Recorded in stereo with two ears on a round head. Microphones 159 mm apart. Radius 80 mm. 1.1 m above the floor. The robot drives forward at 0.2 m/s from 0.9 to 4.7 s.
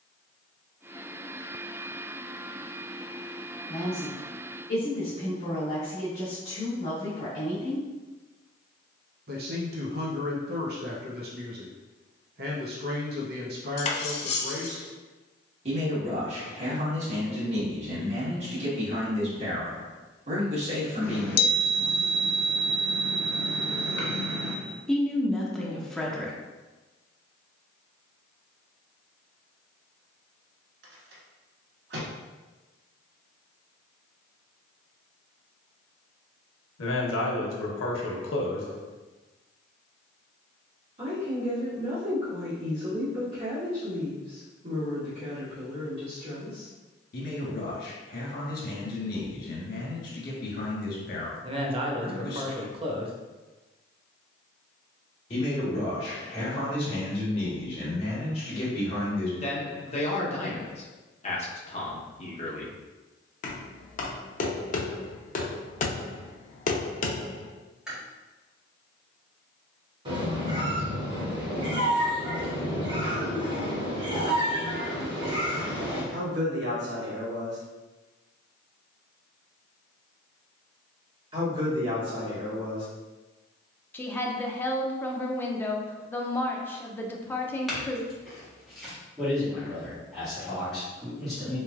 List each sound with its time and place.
3.7 s a woman speaking: 60° left (ahead or behind), 1.4 m; by 7.8 s 50° left (ahead or behind), 1.5 m
9.3 s a man speaking: 55° right (ahead or behind), 0.6 m
13.8 s cutlery clinking: 35° left (ahead or behind), 0.6 m
15.7 s a man speaking: 40° right (ahead or behind), 1.4 m
21.0 s a chime: 60° left (ahead or behind), 0.8 m
24.9 s a woman speaking: 5° left (ahead or behind), 0.6 m
30.8 s a rattle: 65° right (ahead or behind), 1.1 m
36.8 s a man speaking: 90° left, 0.9 m
41.0 s a woman speaking: 40° right (ahead or behind), 1.5 m
47.1 s a man speaking: 60° left (ahead or behind), 1.3 m
51.4 s a man speaking: 30° right (ahead or behind), 0.6 m
55.3 s a man speaking: 35° left (ahead or behind), 1.7 m
59.4 s a man speaking: 40° left (ahead or behind), 0.9 m
63.4 s knocking: 50° left (ahead or behind), 0.7 m
67.9 s chewing: 5° right (ahead or behind), 1.5 m
70.0 s a squeak: 30° right (ahead or behind), 1.5 m
76.1 s a man speaking: 70° right (ahead or behind), 1.1 m
81.3 s a man speaking: 30° right (ahead or behind), 1.5 m
83.9 s a woman speaking: 10° left (ahead or behind), 0.5 m
87.7 s a clink: centre (ahead or behind), 1.2 m
89.2 s a man speaking: centre (ahead or behind), 1.5 m